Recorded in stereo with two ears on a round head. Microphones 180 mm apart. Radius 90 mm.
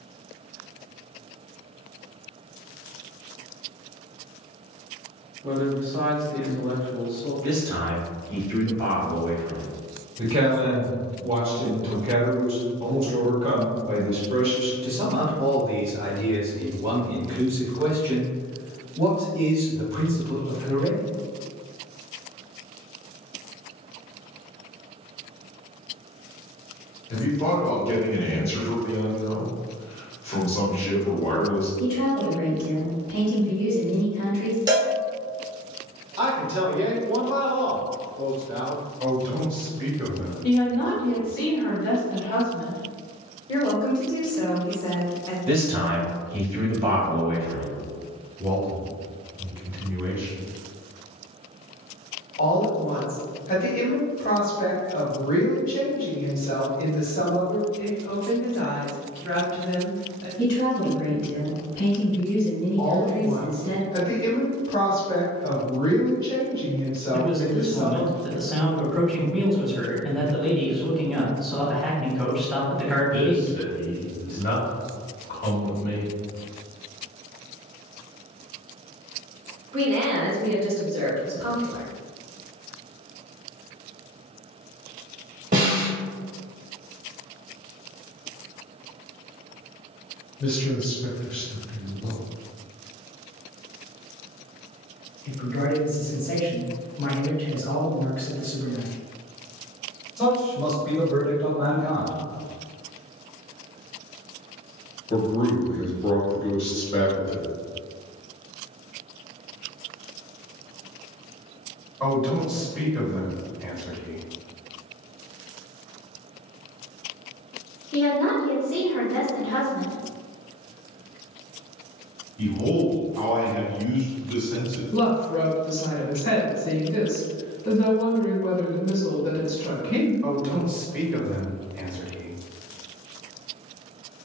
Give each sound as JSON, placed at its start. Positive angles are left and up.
{"t": 5.4, "sound": "a man speaking", "side_deg": -20, "distance_m": 1.2}
{"t": 7.4, "sound": "a man speaking", "side_deg": -20, "distance_m": 0.8}
{"t": 10.2, "sound": "a man speaking", "side_deg": -30, "distance_m": 1.2}
{"t": 14.8, "sound": "a man speaking", "side_deg": -30, "distance_m": 1.4}
{"t": 27.1, "sound": "a man speaking", "side_deg": 30, "distance_m": 0.9}
{"t": 31.8, "sound": "a woman speaking", "side_deg": 45, "distance_m": 1.6}
{"t": 34.7, "sound": "a cowbell", "side_deg": -20, "distance_m": 0.7}
{"t": 36.2, "sound": "a man speaking", "side_deg": -25, "distance_m": 1.3}
{"t": 39.0, "sound": "a man speaking", "side_deg": -25, "distance_m": 1.3}
{"t": 40.4, "sound": "a woman speaking", "side_deg": 50, "distance_m": 1.3}
{"t": 43.5, "sound": "a woman speaking", "side_deg": 20, "distance_m": 0.8}
{"t": 45.5, "sound": "a man speaking", "side_deg": -30, "distance_m": 1.2}
{"t": 48.4, "sound": "a man speaking", "side_deg": -10, "distance_m": 1.3}
{"t": 52.4, "sound": "a woman speaking", "side_deg": 45, "distance_m": 1.7}
{"t": 57.8, "sound": "a woman speaking", "side_deg": 55, "distance_m": 1.8}
{"t": 60.4, "sound": "a woman speaking", "side_deg": 55, "distance_m": 1.9}
{"t": 62.8, "sound": "a woman speaking", "side_deg": 25, "distance_m": 1.7}
{"t": 67.1, "sound": "a man speaking", "side_deg": 0, "distance_m": 0.9}
{"t": 73.1, "sound": "a man speaking", "side_deg": 40, "distance_m": 1.6}
{"t": 79.7, "sound": "a woman speaking", "side_deg": -30, "distance_m": 1.0}
{"t": 85.5, "sound": "a snare drum", "side_deg": -40, "distance_m": 1.1}
{"t": 90.4, "sound": "a man speaking", "side_deg": 5, "distance_m": 1.4}
{"t": 95.2, "sound": "a man speaking", "side_deg": 10, "distance_m": 1.5}
{"t": 100.2, "sound": "a man speaking", "side_deg": -5, "distance_m": 1.6}
{"t": 105.1, "sound": "a man speaking", "side_deg": 30, "distance_m": 1.3}
{"t": 112.0, "sound": "a man speaking", "side_deg": -5, "distance_m": 1.4}
{"t": 117.9, "sound": "a woman speaking", "side_deg": 35, "distance_m": 1.0}
{"t": 122.4, "sound": "a man speaking", "side_deg": -10, "distance_m": 1.6}
{"t": 124.9, "sound": "a woman speaking", "side_deg": 35, "distance_m": 1.3}
{"t": 130.2, "sound": "a man speaking", "side_deg": -10, "distance_m": 0.8}